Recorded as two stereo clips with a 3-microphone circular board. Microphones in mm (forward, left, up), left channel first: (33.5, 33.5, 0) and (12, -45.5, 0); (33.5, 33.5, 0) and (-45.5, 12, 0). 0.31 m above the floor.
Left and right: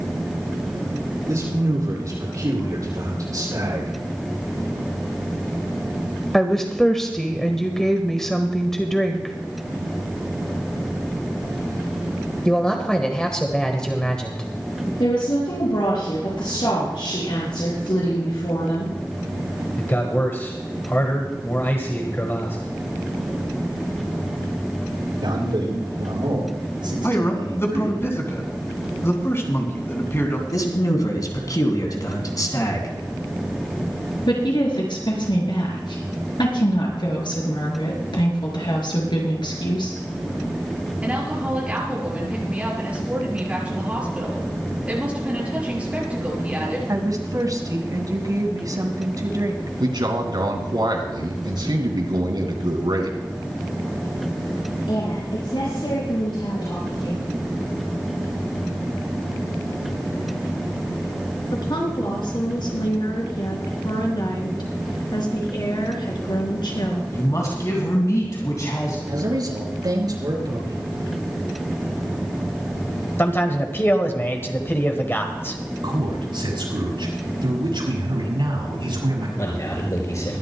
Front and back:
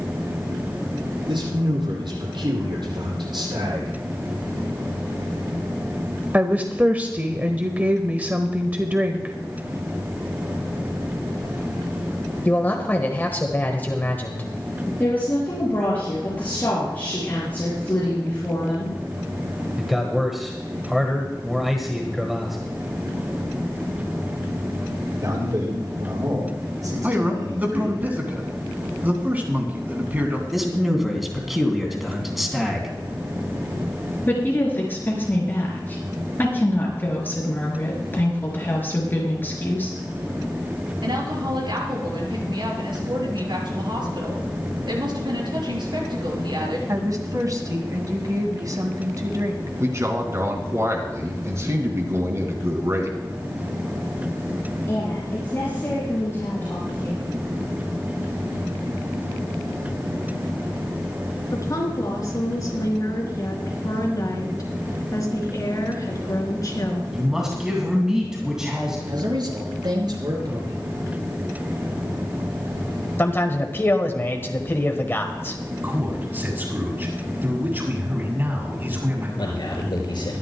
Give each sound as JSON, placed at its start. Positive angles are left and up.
{"t": 1.3, "sound": "a man speaking", "azimuth_deg": -155, "distance_m": 8.5}
{"t": 6.3, "sound": "a woman speaking", "azimuth_deg": 155, "distance_m": 1.1}
{"t": 12.4, "sound": "a man speaking", "azimuth_deg": 10, "distance_m": 1.6}
{"t": 15.0, "sound": "a woman speaking", "azimuth_deg": 80, "distance_m": 6.5}
{"t": 19.8, "sound": "a man speaking", "azimuth_deg": 110, "distance_m": 1.6}
{"t": 25.2, "sound": "a man speaking", "azimuth_deg": -125, "distance_m": 8.5}
{"t": 27.0, "sound": "a man speaking", "azimuth_deg": 130, "distance_m": 3.0}
{"t": 30.5, "sound": "a man speaking", "azimuth_deg": 110, "distance_m": 3.5}
{"t": 34.3, "sound": "a woman speaking", "azimuth_deg": 80, "distance_m": 5.0}
{"t": 41.0, "sound": "a woman speaking", "azimuth_deg": 180, "distance_m": 6.0}
{"t": 46.9, "sound": "a woman speaking", "azimuth_deg": -135, "distance_m": 2.5}
{"t": 49.8, "sound": "a man speaking", "azimuth_deg": -115, "distance_m": 3.0}
{"t": 54.9, "sound": "a woman speaking", "azimuth_deg": 75, "distance_m": 5.5}
{"t": 61.5, "sound": "a woman speaking", "azimuth_deg": 60, "distance_m": 4.0}
{"t": 67.1, "sound": "a man speaking", "azimuth_deg": 115, "distance_m": 3.0}
{"t": 69.1, "sound": "a man speaking", "azimuth_deg": -140, "distance_m": 5.0}
{"t": 73.2, "sound": "a man speaking", "azimuth_deg": 45, "distance_m": 1.5}
{"t": 75.8, "sound": "a man speaking", "azimuth_deg": -105, "distance_m": 6.5}
{"t": 79.4, "sound": "a man speaking", "azimuth_deg": 30, "distance_m": 4.5}